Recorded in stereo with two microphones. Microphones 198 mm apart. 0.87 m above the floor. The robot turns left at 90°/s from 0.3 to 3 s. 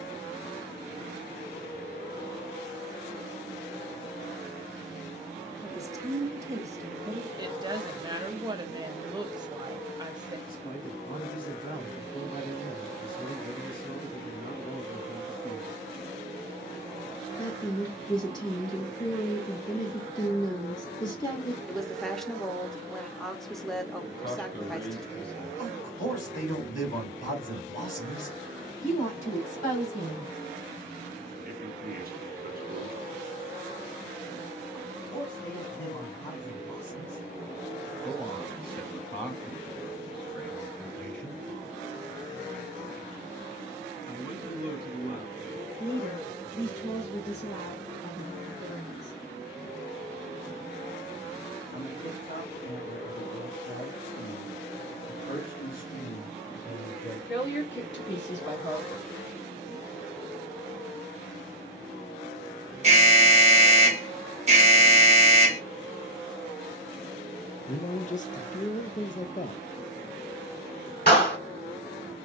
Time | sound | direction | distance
5.6 | a woman speaking | 15° right (ahead or behind) | 1.0 m
7.4 | a woman speaking | 20° right (ahead or behind) | 0.7 m
10.5 | a man speaking | 45° left (ahead or behind) | 2 m
17.4 | a woman speaking | 25° left (ahead or behind) | 0.9 m
21.6 | a woman speaking | centre (ahead or behind) | 0.9 m
24.1 | a man speaking | 60° left (ahead or behind) | 4 m
25.6 | a man speaking | 45° left (ahead or behind) | 3 m
28.8 | a woman speaking | 40° left (ahead or behind) | 2.5 m
31.4 | a man speaking | 50° right (ahead or behind) | 1.0 m
34.7 | a man speaking | 30° left (ahead or behind) | 2 m
38.0 | a man speaking | 55° left (ahead or behind) | 3.5 m
44.1 | a man speaking | 40° left (ahead or behind) | 4 m
45.8 | a woman speaking | 50° left (ahead or behind) | 2.5 m
51.7 | a man speaking | 80° left | 2 m
57.3 | a woman speaking | 65° left (ahead or behind) | 1.7 m
62.8 | an alarm | 35° right (ahead or behind) | 1.0 m
67.7 | a man speaking | 40° left (ahead or behind) | 0.5 m
71.1 | a clap | 60° left (ahead or behind) | 3 m